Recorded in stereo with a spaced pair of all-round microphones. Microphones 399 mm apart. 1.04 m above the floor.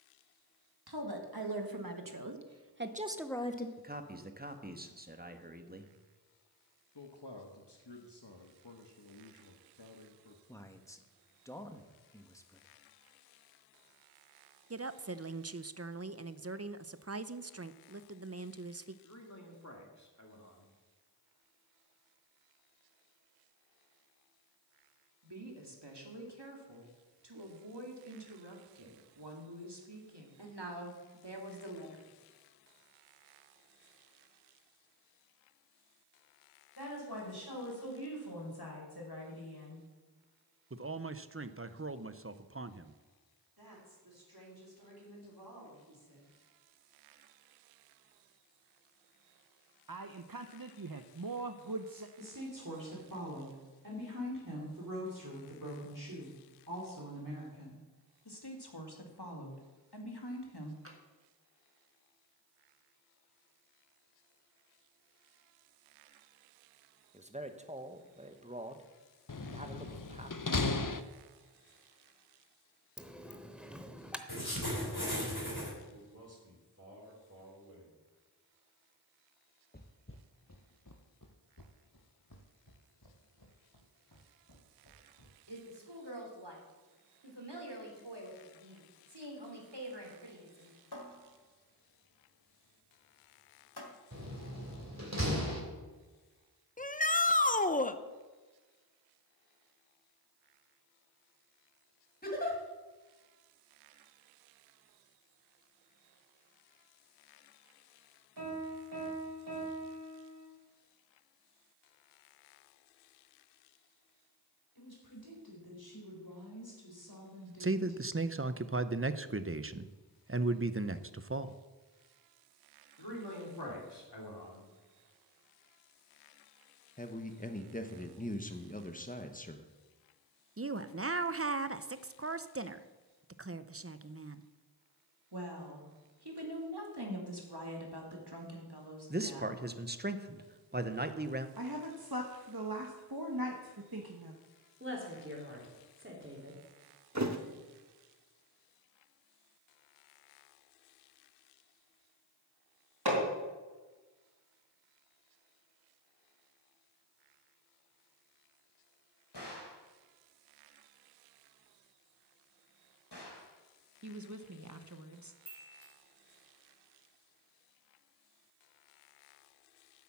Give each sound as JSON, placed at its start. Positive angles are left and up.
{"t": 0.9, "sound": "a woman speaking", "side_deg": -65, "distance_m": 2.0}
{"t": 3.8, "sound": "a man speaking", "side_deg": -20, "distance_m": 1.1}
{"t": 7.0, "sound": "a man speaking", "side_deg": 80, "distance_m": 1.2}
{"t": 10.5, "sound": "a man speaking", "side_deg": 5, "distance_m": 1.1}
{"t": 14.7, "sound": "a woman speaking", "side_deg": -35, "distance_m": 0.5}
{"t": 19.0, "sound": "a man speaking", "side_deg": 45, "distance_m": 2.0}
{"t": 25.2, "sound": "a woman speaking", "side_deg": -80, "distance_m": 2.0}
{"t": 30.4, "sound": "a woman speaking", "side_deg": -80, "distance_m": 2.0}
{"t": 36.8, "sound": "a woman speaking", "side_deg": 65, "distance_m": 4.5}
{"t": 40.7, "sound": "a man speaking", "side_deg": -35, "distance_m": 0.6}
{"t": 43.6, "sound": "a woman speaking", "side_deg": -65, "distance_m": 3.5}
{"t": 49.9, "sound": "a man speaking", "side_deg": -55, "distance_m": 0.6}
{"t": 52.2, "sound": "a woman speaking", "side_deg": -50, "distance_m": 2.5}
{"t": 58.2, "sound": "a woman speaking", "side_deg": 70, "distance_m": 1.9}
{"t": 60.9, "sound": "tapping", "side_deg": -35, "distance_m": 1.6}
{"t": 67.1, "sound": "a man speaking", "side_deg": -15, "distance_m": 1.0}
{"t": 69.3, "sound": "a door slam", "side_deg": 50, "distance_m": 0.6}
{"t": 73.0, "sound": "a dropped coin", "side_deg": 0, "distance_m": 0.8}
{"t": 74.3, "sound": "writing", "side_deg": 65, "distance_m": 3.5}
{"t": 75.9, "sound": "a man speaking", "side_deg": -35, "distance_m": 4.0}
{"t": 79.7, "sound": "footsteps", "side_deg": 25, "distance_m": 1.2}
{"t": 85.5, "sound": "a woman speaking", "side_deg": -80, "distance_m": 3.0}
{"t": 90.9, "sound": "a cupboard door", "side_deg": 75, "distance_m": 1.9}
{"t": 94.1, "sound": "a door slam", "side_deg": -40, "distance_m": 3.0}
{"t": 96.8, "sound": "a shout", "side_deg": 20, "distance_m": 0.5}
{"t": 102.2, "sound": "a giggle", "side_deg": 20, "distance_m": 2.5}
{"t": 108.4, "sound": "a piano", "side_deg": -60, "distance_m": 4.5}
{"t": 114.8, "sound": "a woman speaking", "side_deg": 60, "distance_m": 4.0}
{"t": 117.6, "sound": "a man speaking", "side_deg": -35, "distance_m": 0.6}
{"t": 123.0, "sound": "a man speaking", "side_deg": 75, "distance_m": 3.5}
{"t": 127.0, "sound": "a man speaking", "side_deg": 20, "distance_m": 0.9}
{"t": 130.6, "sound": "a woman speaking", "side_deg": -35, "distance_m": 0.6}
{"t": 135.3, "sound": "a woman speaking", "side_deg": -70, "distance_m": 2.5}
{"t": 139.1, "sound": "a man speaking", "side_deg": -25, "distance_m": 0.7}
{"t": 141.6, "sound": "a woman speaking", "side_deg": -60, "distance_m": 1.1}
{"t": 144.8, "sound": "a woman speaking", "side_deg": -30, "distance_m": 3.5}
{"t": 147.2, "sound": "a thud", "side_deg": -40, "distance_m": 1.0}
{"t": 153.1, "sound": "hammering", "side_deg": -65, "distance_m": 4.5}
{"t": 159.3, "sound": "a gunshot", "side_deg": 75, "distance_m": 3.0}
{"t": 164.0, "sound": "a woman speaking", "side_deg": -45, "distance_m": 0.9}
{"t": 165.4, "sound": "a chime", "side_deg": 85, "distance_m": 4.5}